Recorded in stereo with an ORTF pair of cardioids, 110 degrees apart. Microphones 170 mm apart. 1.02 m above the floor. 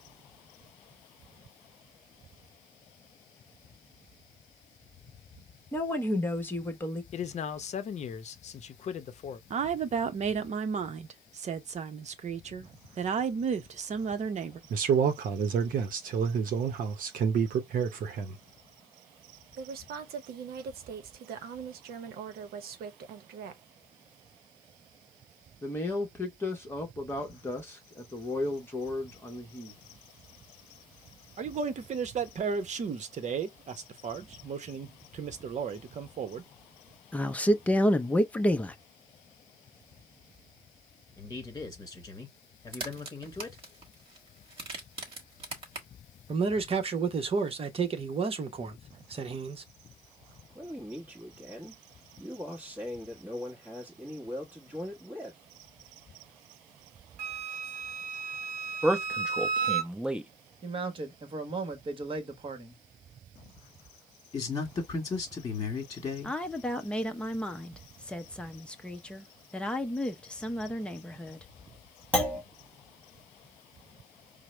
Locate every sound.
5.7 s a woman speaking: 10° left, 1.1 m
7.1 s a man speaking: 45° left, 0.7 m
9.5 s a woman speaking: 45° right, 0.8 m
14.7 s a man speaking: 55° right, 0.8 m
19.6 s a woman speaking: 65° right, 0.8 m
25.6 s a man speaking: 15° left, 1.0 m
31.4 s a man speaking: 45° right, 0.9 m
37.1 s a man speaking: 10° left, 0.5 m
41.2 s a man speaking: 20° left, 1.7 m
42.7 s a crack: 35° right, 1.4 m
46.3 s a man speaking: 35° right, 0.9 m
50.5 s a man speaking: 10° right, 1.2 m
57.2 s a flute: 65° right, 0.8 m
58.8 s a man speaking: 5° right, 0.8 m
60.6 s a man speaking: 30° right, 1.2 m
64.3 s a man speaking: 25° left, 1.5 m
66.2 s a woman speaking: 5° left, 0.7 m
72.1 s a clunk: 10° left, 1.2 m